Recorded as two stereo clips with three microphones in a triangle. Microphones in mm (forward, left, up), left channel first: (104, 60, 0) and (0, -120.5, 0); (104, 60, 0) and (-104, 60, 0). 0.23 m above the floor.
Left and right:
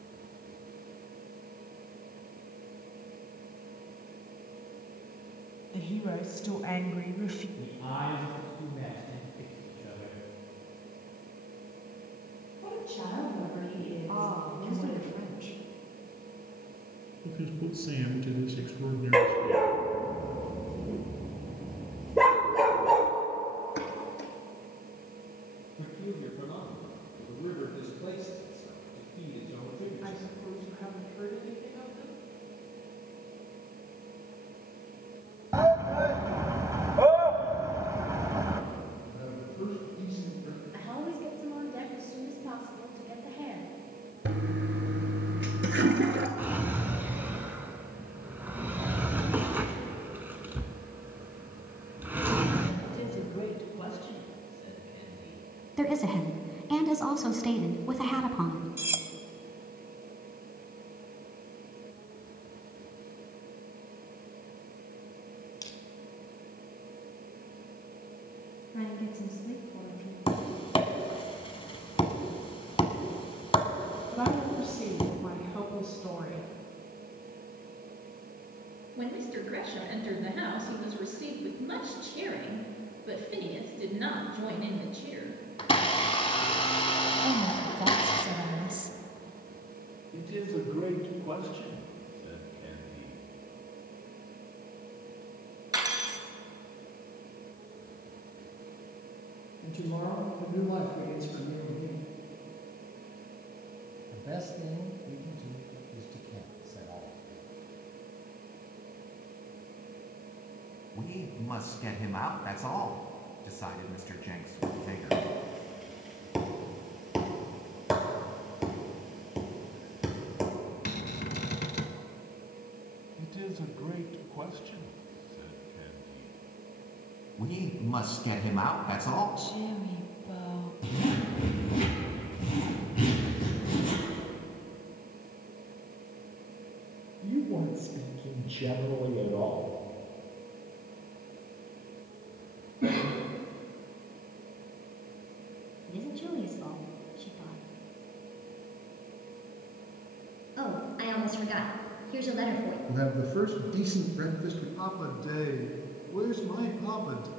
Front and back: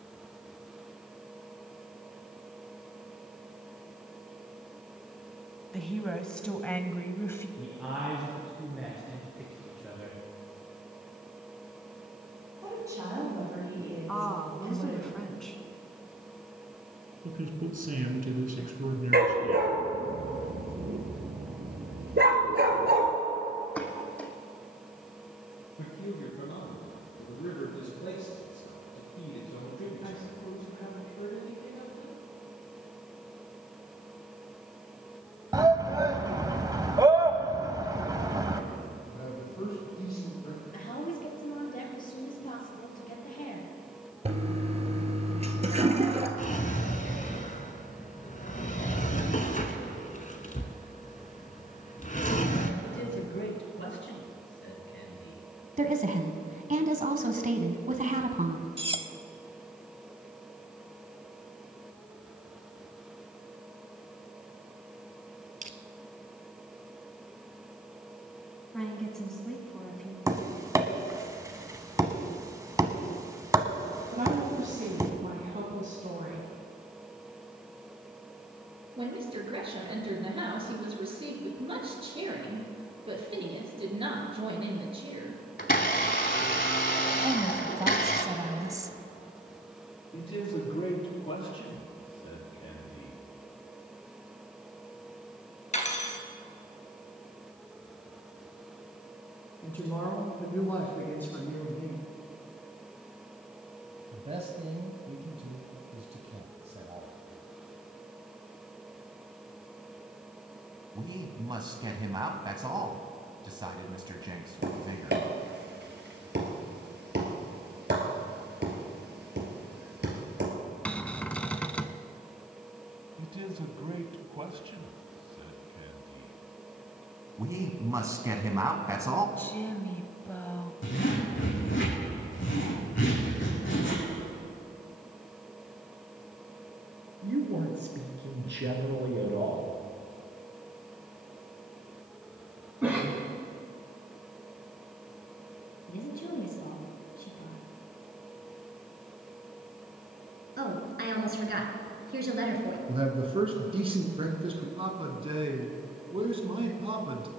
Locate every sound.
5.7 s a woman speaking: 90° left, 1.4 m; by 7.5 s 45° right, 1.1 m
7.6 s a man speaking: 95° left, 3.5 m
12.6 s a woman speaking: 105° left, 7 m
14.1 s a woman speaking: 85° right, 2.5 m
17.2 s a man speaking: 145° right, 2 m
19.1 s a dog barking: 150° left, 2 m
23.8 s a pop: 85° left, 1.7 m
25.8 s a man speaking: 10° left, 4 m
30.0 s a woman speaking: 35° right, 3.5 m
35.5 s a shout: 160° right, 1.2 m
39.1 s a man speaking: 70° left, 7 m
40.7 s a woman speaking: 45° right, 4.5 m
44.2 s a toilet flushing: 125° right, 1.2 m
46.4 s a drawer: 40° right, 1.3 m
52.8 s a man speaking: 5° left, 4.5 m
55.8 s a woman speaking: 150° left, 1.6 m
58.8 s cutlery clinking: straight behind, 0.6 m
65.6 s crushing: 130° left, 1.1 m
68.7 s a woman speaking: 85° left, 2 m
70.3 s tapping: 110° left, 1.3 m
74.1 s a woman speaking: 145° left, 2.5 m
79.0 s a woman speaking: 120° right, 4.5 m
85.6 s a blender: 5° left, 1.4 m
87.2 s a woman speaking: 135° right, 1.0 m
90.1 s a man speaking: 60° right, 7.5 m
95.7 s cutlery clinking: 50° right, 1.9 m
99.6 s a woman speaking: 80° left, 2.5 m
104.1 s a man speaking: 170° right, 1.4 m
111.0 s a man speaking: 130° left, 1.6 m
114.6 s tapping: 150° left, 3 m
120.8 s a cupboard door: 85° left, 0.8 m
123.2 s a man speaking: 155° right, 1.1 m
127.4 s a man speaking: 110° left, 2.0 m
129.4 s a woman speaking: 70° left, 1.0 m
130.8 s a zipper: 15° left, 5 m
137.2 s a man speaking: 175° right, 3.5 m
142.8 s a cough: 100° right, 2.5 m
145.9 s a woman speaking: 25° right, 2 m
150.6 s a woman speaking: 155° right, 3.5 m
152.9 s a man speaking: 120° right, 2.5 m
154.8 s a man speaking: 125° left, 2.5 m